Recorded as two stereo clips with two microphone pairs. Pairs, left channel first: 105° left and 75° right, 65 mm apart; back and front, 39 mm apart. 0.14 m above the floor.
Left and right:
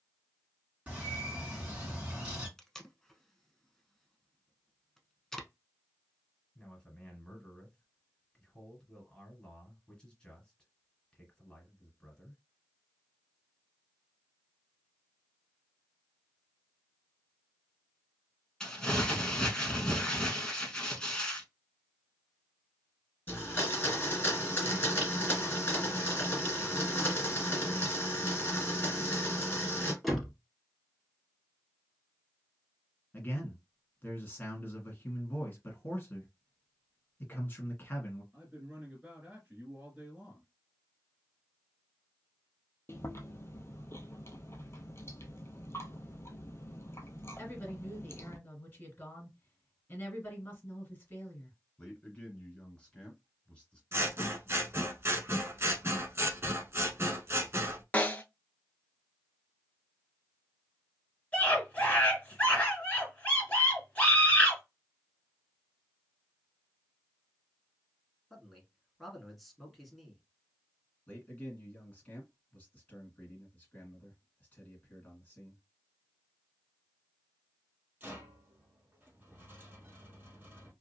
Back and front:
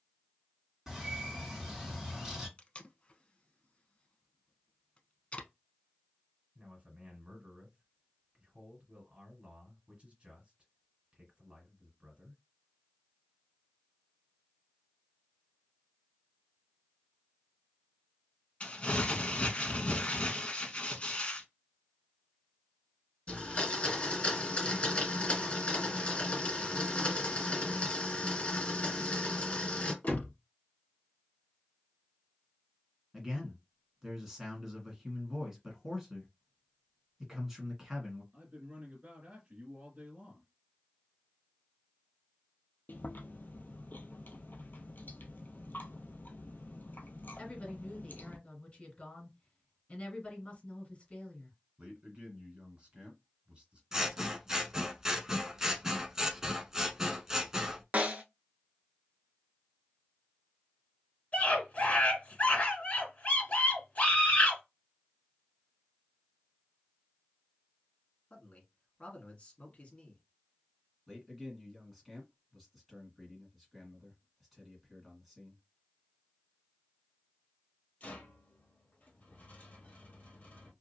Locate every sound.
0.9 s a bird: 65° right, 1.6 m
2.6 s tape being pulled: 175° left, 0.6 m
6.5 s a man speaking: 35° left, 2 m
18.6 s crumpling: 165° left, 0.9 m
23.3 s a blender: 145° left, 2 m
30.0 s a door slam: 170° right, 1.2 m
33.1 s a man speaking: 70° left, 1.6 m
38.3 s a man speaking: 15° right, 1.5 m
42.9 s chewing: 150° left, 0.6 m
47.4 s a woman speaking: 145° left, 2 m
51.8 s a man speaking: 40° left, 2 m
53.9 s scissors: 65° right, 0.7 m
57.9 s a snare drum: 45° left, 0.6 m
61.3 s a scream: 160° left, 1.9 m
68.3 s a man speaking: 170° right, 1.4 m
71.1 s a man speaking: 90° left, 1.7 m
78.0 s a rattle: 135° right, 1.2 m